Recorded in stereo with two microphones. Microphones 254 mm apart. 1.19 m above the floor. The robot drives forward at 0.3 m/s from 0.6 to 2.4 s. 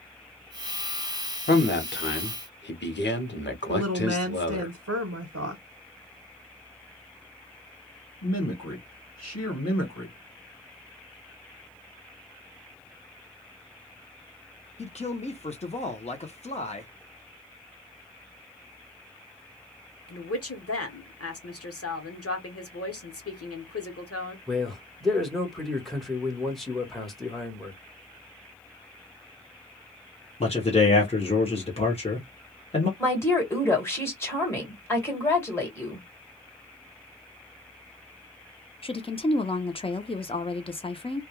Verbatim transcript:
From that time, he began to neglect Little his man leather. Stands firm, I thought. Mimicry. Sheer mimicry. He'd kill me first of all, like a fly. And which of them? Asked Mister Salvin, dropping his voice and speaking in quizzical tone. Well, there is no prettier country when once you are past the ironwork. Much of the day after George's departure, and my dear Udo, she's charming. I congratulate you. Should he continue along the trail he was already deciphering?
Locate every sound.
1.5 s a man speaking: 40° left (ahead or behind), 0.8 m; by 4.7 s 45° left (ahead or behind), 0.7 m
3.7 s a woman speaking: 75° right (ahead or behind), 0.6 m
8.2 s a man speaking: 85° left, 1.1 m
14.8 s a man speaking: 25° left (ahead or behind), 0.6 m
20.1 s a woman speaking: 65° left (ahead or behind), 0.9 m
24.5 s a man speaking: centre (ahead or behind), 1.0 m
30.4 s a man speaking: 25° left (ahead or behind), 0.8 m
33.0 s a woman speaking: 10° left (ahead or behind), 1.5 m
38.8 s a woman speaking: 20° left (ahead or behind), 0.5 m